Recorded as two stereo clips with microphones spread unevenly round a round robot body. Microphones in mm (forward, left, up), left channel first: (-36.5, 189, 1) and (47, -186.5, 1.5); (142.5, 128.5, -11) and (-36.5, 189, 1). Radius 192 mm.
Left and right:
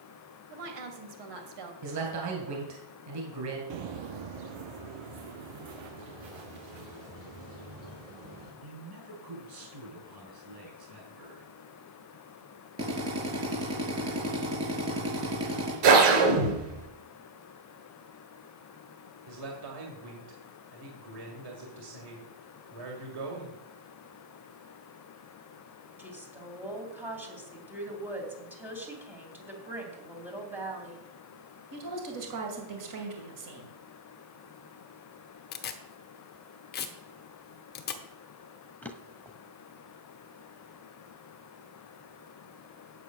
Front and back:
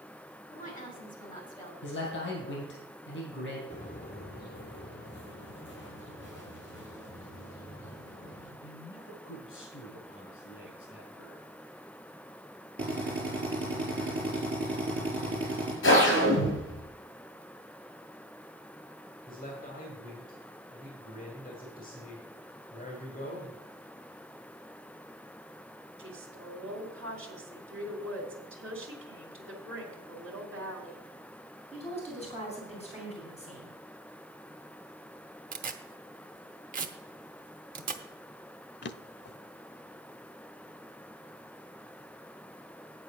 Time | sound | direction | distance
0.5 | a woman speaking | 90° right | 2 m
1.8 | a man speaking | 30° right | 2.5 m
3.7 | footsteps | 75° right | 0.6 m
8.6 | a man speaking | 50° right | 5.5 m
12.8 | a drill | 155° right | 5 m
15.8 | a whoosh | 55° right | 2.5 m
19.3 | a man speaking | 80° right | 2 m
26.0 | a woman speaking | 165° right | 2.5 m
31.7 | a woman speaking | 115° right | 2.5 m
35.5 | tearing paper | 155° left | 0.9 m
38.8 | a drawer | 15° left | 0.6 m